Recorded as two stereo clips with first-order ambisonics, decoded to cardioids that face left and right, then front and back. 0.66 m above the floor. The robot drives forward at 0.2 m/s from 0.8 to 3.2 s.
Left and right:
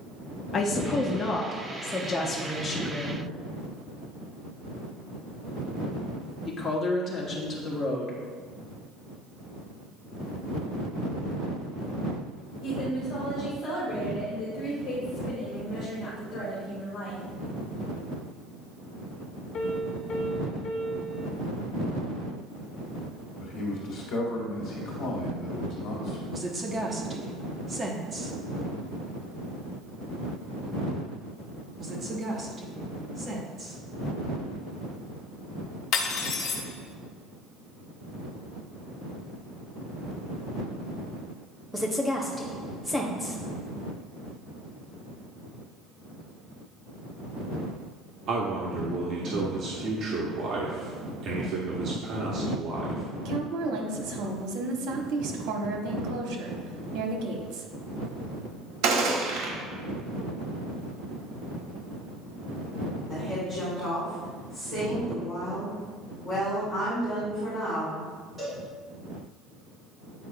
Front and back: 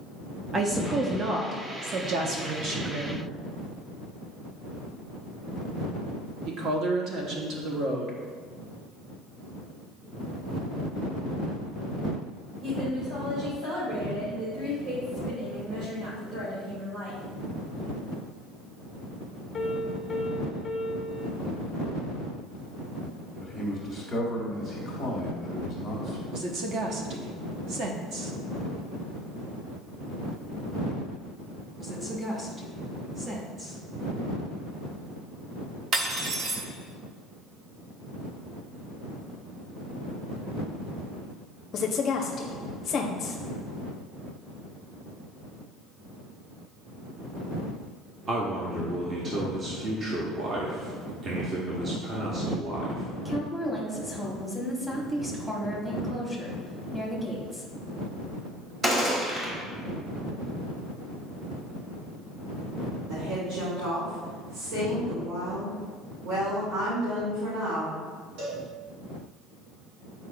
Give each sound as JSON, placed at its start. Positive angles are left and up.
{"t": 0.5, "sound": "a woman speaking", "azimuth_deg": 120, "distance_m": 0.5}
{"t": 6.5, "sound": "a woman speaking", "azimuth_deg": 145, "distance_m": 1.1}
{"t": 12.6, "sound": "a woman speaking", "azimuth_deg": 130, "distance_m": 2.0}
{"t": 19.5, "sound": "a piano", "azimuth_deg": 80, "distance_m": 1.5}
{"t": 23.4, "sound": "a man speaking", "azimuth_deg": 100, "distance_m": 1.7}
{"t": 26.3, "sound": "a woman speaking", "azimuth_deg": -160, "distance_m": 0.9}
{"t": 31.8, "sound": "a woman speaking", "azimuth_deg": -130, "distance_m": 1.0}
{"t": 35.9, "sound": "cutlery clinking", "azimuth_deg": 125, "distance_m": 0.8}
{"t": 41.7, "sound": "a woman speaking", "azimuth_deg": 0, "distance_m": 0.7}
{"t": 48.3, "sound": "a man speaking", "azimuth_deg": -130, "distance_m": 0.8}
{"t": 53.2, "sound": "a woman speaking", "azimuth_deg": -95, "distance_m": 1.1}
{"t": 58.8, "sound": "a gunshot", "azimuth_deg": -110, "distance_m": 1.4}
{"t": 63.1, "sound": "a woman speaking", "azimuth_deg": 165, "distance_m": 2.5}
{"t": 68.4, "sound": "a cowbell", "azimuth_deg": 180, "distance_m": 2.0}